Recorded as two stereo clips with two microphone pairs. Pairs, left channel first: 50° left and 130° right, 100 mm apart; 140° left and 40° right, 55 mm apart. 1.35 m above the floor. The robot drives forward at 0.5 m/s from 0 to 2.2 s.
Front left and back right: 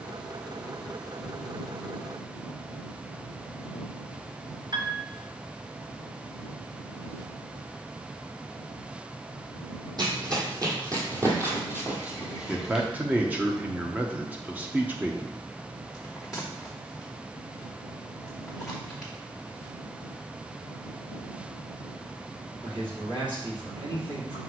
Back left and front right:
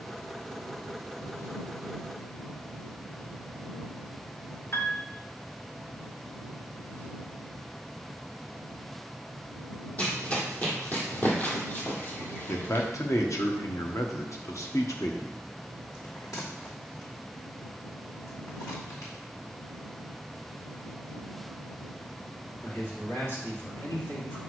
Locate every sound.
4.7 s a piano: 175° right, 0.8 m
10.0 s running footsteps: 160° right, 2.5 m; by 12.9 s 145° left, 1.7 m
12.5 s a man speaking: 160° left, 1.1 m
15.9 s a bell: 150° left, 3 m
22.6 s a man speaking: 170° right, 2.5 m